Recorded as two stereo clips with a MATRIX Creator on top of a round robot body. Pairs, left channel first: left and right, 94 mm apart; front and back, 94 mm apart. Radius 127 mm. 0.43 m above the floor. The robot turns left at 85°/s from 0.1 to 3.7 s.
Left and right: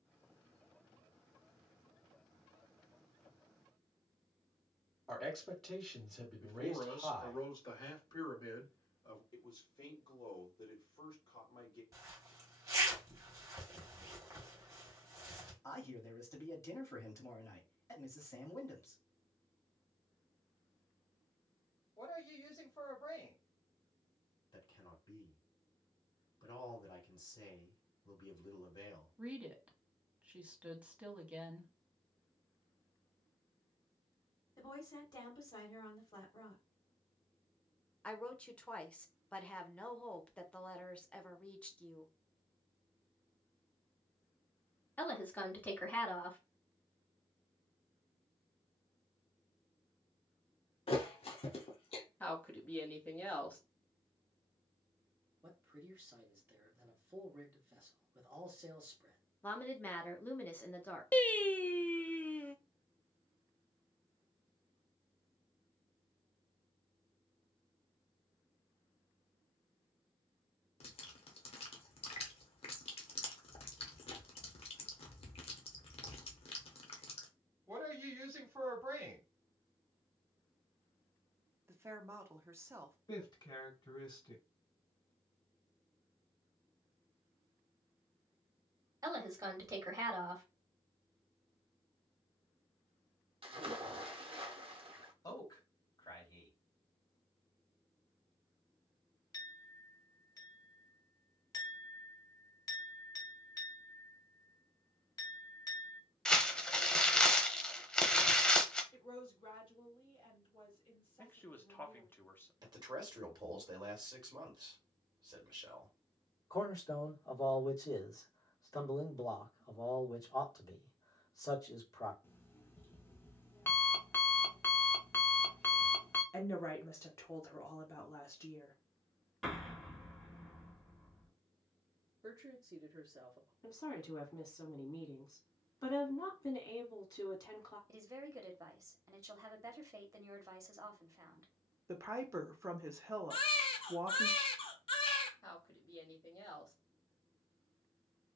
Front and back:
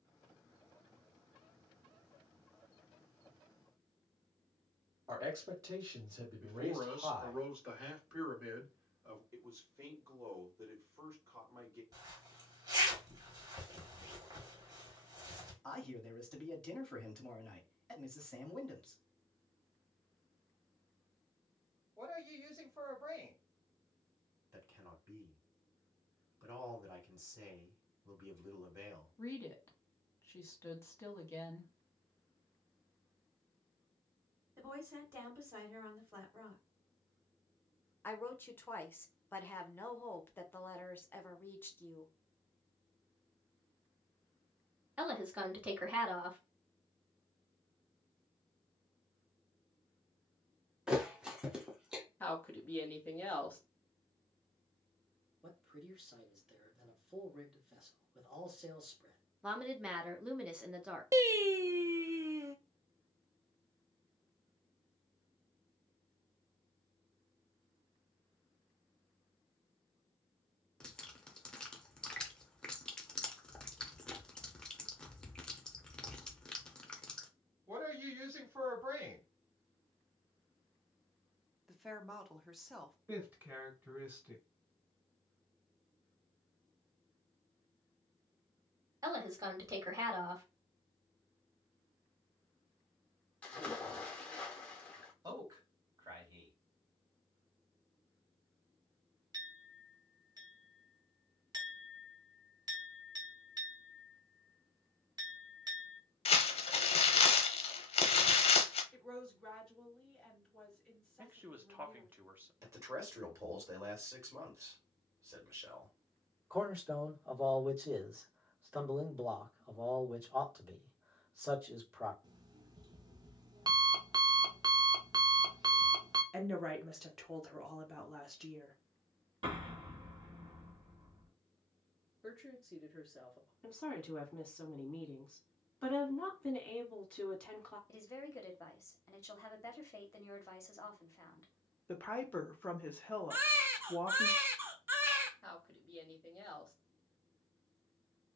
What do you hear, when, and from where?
5.1 s a man speaking: 170° left, 1.4 m
6.4 s a man speaking: 105° left, 1.9 m
9.3 s a man speaking: 120° left, 1.9 m
11.9 s a zipper: 140° right, 1.3 m
15.6 s a man speaking: 75° left, 1.4 m
22.0 s a woman speaking: 130° left, 2 m
24.5 s a man speaking: 120° left, 2 m
29.2 s a woman speaking: 30° right, 1.1 m
34.6 s a woman speaking: 120° left, 2.5 m
38.0 s a woman speaking: 30° left, 0.8 m
45.0 s a woman speaking: 130° left, 1.3 m
50.9 s a thud: 100° left, 0.8 m
52.2 s a woman speaking: 45° left, 1.2 m
55.4 s a man speaking: 105° right, 1.2 m
59.4 s a woman speaking: 120° left, 0.8 m
61.1 s singing: 150° left, 0.5 m
70.8 s dripping: 80° left, 0.7 m
77.7 s a woman speaking: 135° right, 1.8 m
81.7 s a woman speaking: 95° right, 0.8 m
83.1 s a man speaking: 110° left, 2.5 m
89.0 s a woman speaking: 135° right, 1.4 m
93.4 s a splash: 75° right, 0.9 m
95.2 s a man speaking: 135° left, 1.8 m
99.3 s a clink: 140° left, 0.8 m
106.2 s crumpling: 10° left, 0.5 m
108.9 s a woman speaking: 85° left, 2 m
111.2 s a man speaking: 130° left, 0.8 m
112.6 s a man speaking: 125° right, 1.3 m
116.5 s a man speaking: 120° left, 1.7 m
122.2 s an alarm clock: 150° left, 0.6 m
126.3 s a woman speaking: 95° left, 0.8 m
129.4 s an explosion: straight behind, 1.1 m
132.2 s a woman speaking: 90° right, 0.9 m
133.6 s a woman speaking: 70° left, 1.5 m
137.9 s a woman speaking: 45° right, 1.0 m
141.9 s a woman speaking: 55° right, 0.8 m
143.3 s a baby crying: 110° left, 0.5 m
145.4 s a woman speaking: 75° left, 1.1 m